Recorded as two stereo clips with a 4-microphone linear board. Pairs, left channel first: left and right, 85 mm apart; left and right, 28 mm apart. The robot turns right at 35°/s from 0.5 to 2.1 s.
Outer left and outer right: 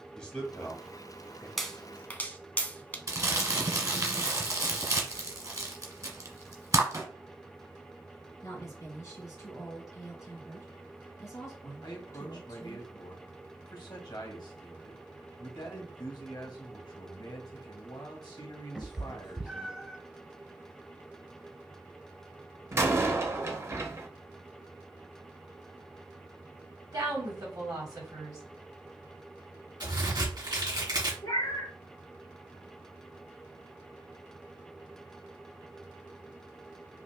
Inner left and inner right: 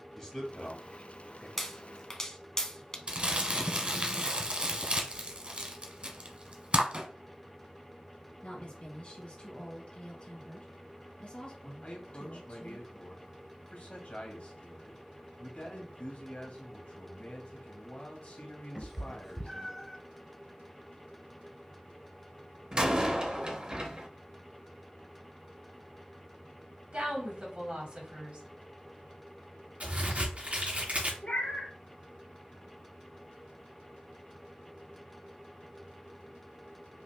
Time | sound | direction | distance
0.1 | a man speaking | 15° left (ahead or behind) | 1.5 m
1.6 | a pop | centre (ahead or behind) | 0.6 m
3.1 | crumpling | 45° right (ahead or behind) | 1.0 m
8.4 | a woman speaking | 40° left (ahead or behind) | 1.7 m
11.8 | a man speaking | 55° left (ahead or behind) | 1.6 m
18.8 | a cat meowing | 5° right (ahead or behind) | 0.6 m
22.7 | a door slam | 35° right (ahead or behind) | 0.6 m
26.9 | a woman speaking | 50° right (ahead or behind) | 2 m
29.8 | a crack | 60° right (ahead or behind) | 2.5 m
31.2 | a cat meowing | 60° left (ahead or behind) | 1.7 m